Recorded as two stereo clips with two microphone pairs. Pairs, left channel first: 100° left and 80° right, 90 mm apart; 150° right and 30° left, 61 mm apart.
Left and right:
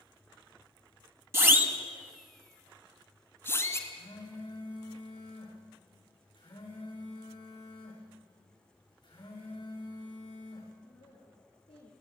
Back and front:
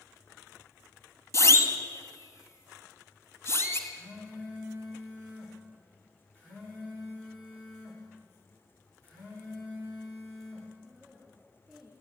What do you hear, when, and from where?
1.3 s a siren: 130° right, 2 m; by 3.8 s 160° left, 3 m
3.9 s a phone buzzing: 145° left, 9.5 m
10.8 s a woman speaking: 115° left, 9 m